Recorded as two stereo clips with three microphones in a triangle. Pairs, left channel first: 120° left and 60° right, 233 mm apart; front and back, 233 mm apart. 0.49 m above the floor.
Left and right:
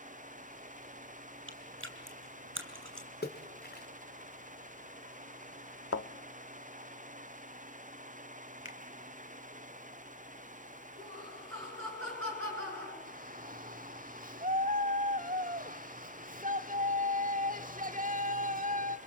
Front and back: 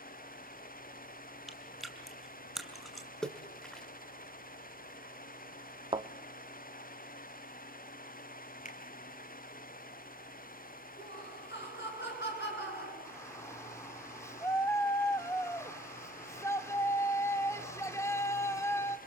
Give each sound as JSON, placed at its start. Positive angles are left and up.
{"t": 1.5, "sound": "chewing", "azimuth_deg": -90, "distance_m": 2.5}
{"t": 3.2, "sound": "a splash", "azimuth_deg": 85, "distance_m": 1.8}
{"t": 5.9, "sound": "a thud", "azimuth_deg": 110, "distance_m": 0.9}
{"t": 8.7, "sound": "a finger snap", "azimuth_deg": -55, "distance_m": 2.0}
{"t": 11.0, "sound": "laughter", "azimuth_deg": -35, "distance_m": 7.0}
{"t": 13.1, "sound": "a shout", "azimuth_deg": -70, "distance_m": 1.4}